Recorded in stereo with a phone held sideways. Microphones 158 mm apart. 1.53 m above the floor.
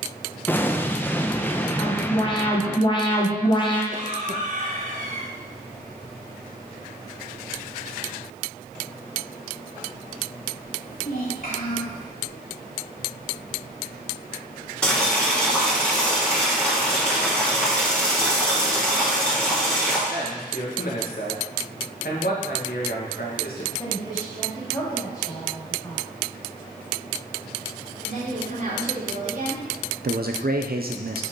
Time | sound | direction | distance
0.5 | an explosion | 10° left (ahead or behind) | 0.6 m
1.8 | an alarm | 30° left (ahead or behind) | 1.3 m
3.9 | a cough | 55° right (ahead or behind) | 1.1 m
10.8 | a child speaking | 70° left (ahead or behind) | 2.5 m
14.8 | boiling | 5° left (ahead or behind) | 2.5 m
20.1 | a man speaking | 75° left (ahead or behind) | 2.0 m
23.8 | a woman speaking | 25° left (ahead or behind) | 3.5 m
28.0 | a woman speaking | 55° right (ahead or behind) | 3.5 m
30.0 | a man speaking | 75° right (ahead or behind) | 0.6 m